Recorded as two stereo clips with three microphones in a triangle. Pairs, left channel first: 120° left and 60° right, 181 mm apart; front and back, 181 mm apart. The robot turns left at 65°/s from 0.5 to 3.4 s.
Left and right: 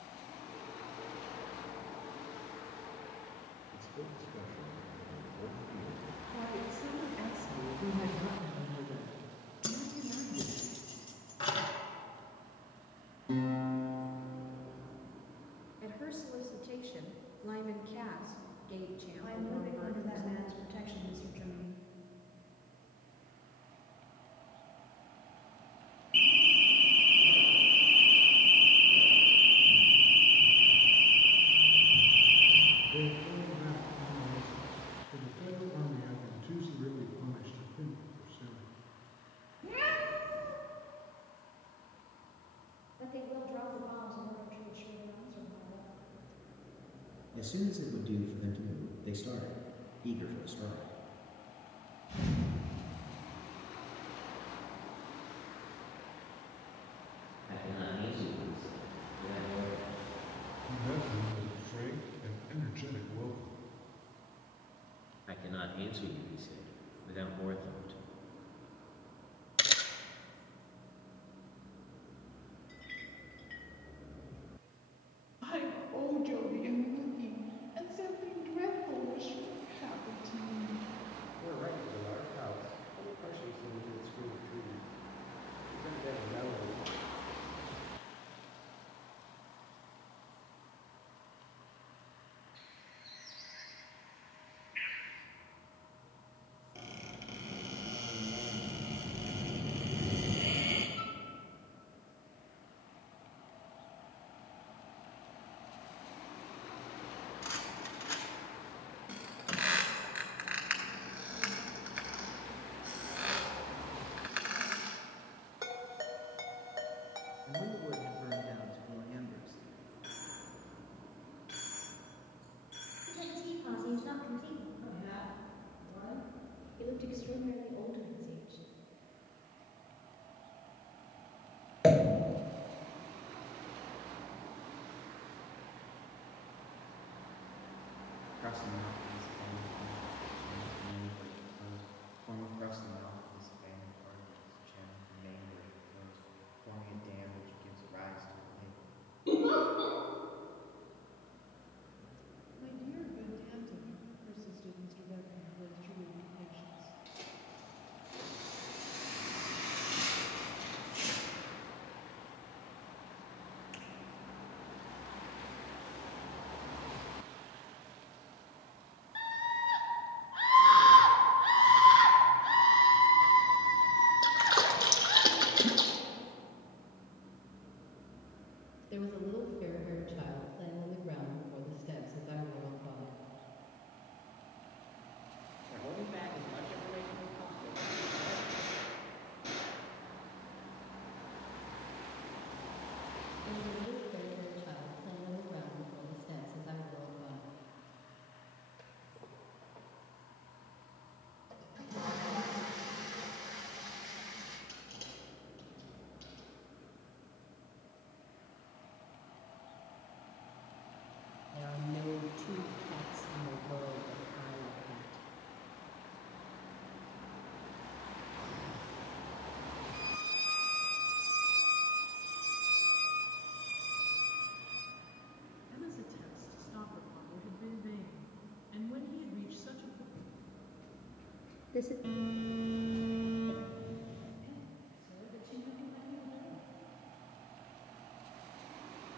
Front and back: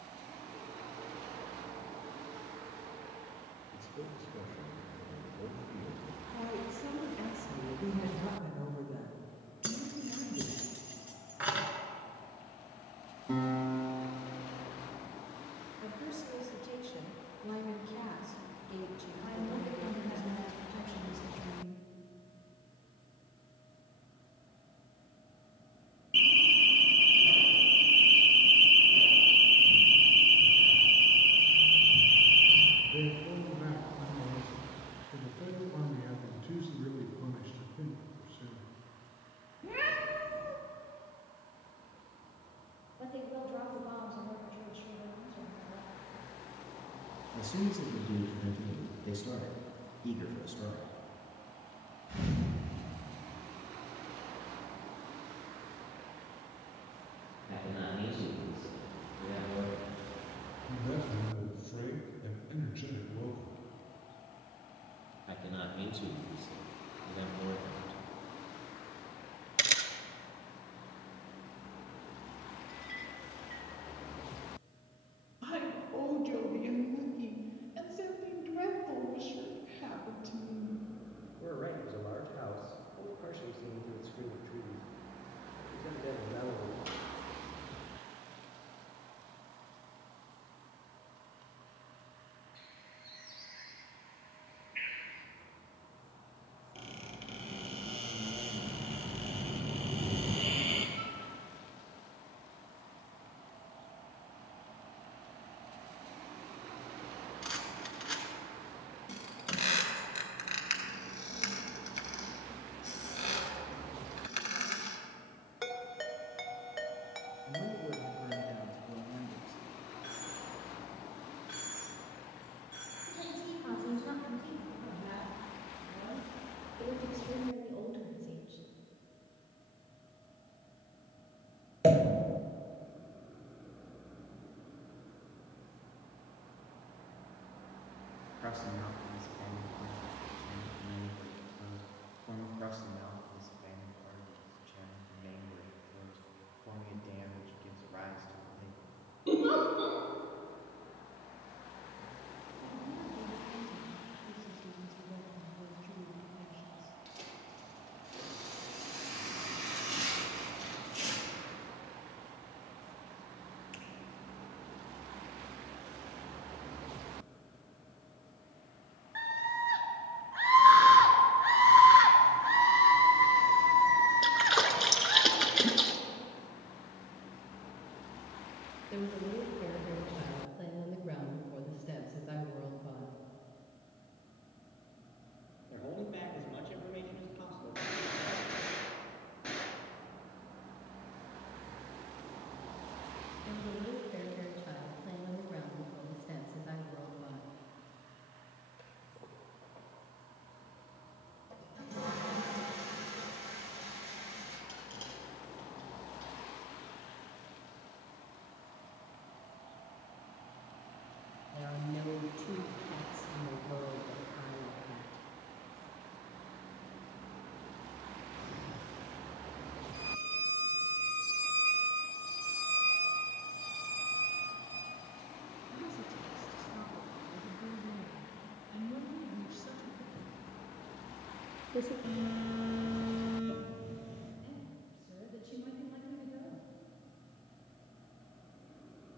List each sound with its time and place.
3.7 s a man speaking: 150° left, 1.8 m
6.3 s a woman speaking: 145° right, 1.9 m
9.6 s keys jangling: 110° left, 1.1 m
13.3 s a guitar: 120° right, 2.5 m
15.8 s a woman speaking: 165° right, 1.6 m
19.2 s a woman speaking: 160° right, 1.8 m
26.1 s an alarm: 115° left, 1.5 m
32.8 s a man speaking: 120° right, 1.3 m
39.6 s a cat meowing: 105° right, 1.3 m
43.0 s a woman speaking: 125° left, 2.5 m
47.3 s a man speaking: 45° right, 1.9 m
52.1 s a thud: 175° left, 4 m
57.5 s a man speaking: 165° right, 4 m
60.7 s a man speaking: 40° left, 1.7 m
65.3 s a man speaking: 160° right, 1.3 m
69.6 s a camera shutter: 170° left, 0.5 m
72.7 s a clink: 35° left, 1.3 m
75.4 s a woman speaking: 145° right, 2.5 m
81.4 s a man speaking: 60° left, 1.5 m
86.9 s a snare drum: 160° left, 3 m
92.5 s a bird: 150° right, 1.1 m
96.8 s a squeak: 130° right, 1.0 m
101.0 s a flute: 150° left, 0.9 m
107.4 s a rattle: 80° left, 1.4 m
109.1 s a squeak: 15° left, 1.1 m
115.6 s a ringtone: 95° right, 0.8 m
117.5 s a man speaking: 135° right, 1.1 m
120.0 s a dropped coin: 165° left, 3 m
123.1 s a woman speaking: 115° right, 3.5 m
124.8 s a man speaking: 135° left, 4 m
126.8 s a woman speaking: 130° left, 2.5 m
131.8 s a pop: 145° right, 0.5 m
138.4 s a man speaking: 65° left, 1.4 m
142.6 s a man speaking: 140° left, 2.5 m
149.3 s a giggle: 130° left, 2.5 m
152.6 s a woman speaking: 155° right, 2.0 m
157.1 s tearing paper: 140° right, 3 m
163.7 s a finger snap: 15° right, 1.6 m
169.2 s a scream: 120° left, 1.4 m
174.2 s a splash: 90° right, 0.7 m
178.9 s a woman speaking: 95° left, 1.7 m
185.7 s a man speaking: 15° left, 1.4 m
187.8 s a gunshot: 80° right, 1.2 m
193.4 s a woman speaking: 75° left, 1.8 m
198.8 s a toilet flushing: 130° right, 1.8 m
204.7 s crushing: 125° left, 3 m
211.5 s a woman speaking: 130° left, 1.1 m
218.3 s breathing: 145° right, 1.6 m
219.9 s a violin: 115° right, 2.5 m
225.7 s a woman speaking: 175° left, 1.3 m
230.1 s typing on a keyboard: 125° left, 0.7 m
232.0 s a phone buzzing: 140° right, 2 m
234.4 s a woman speaking: 115° left, 2.0 m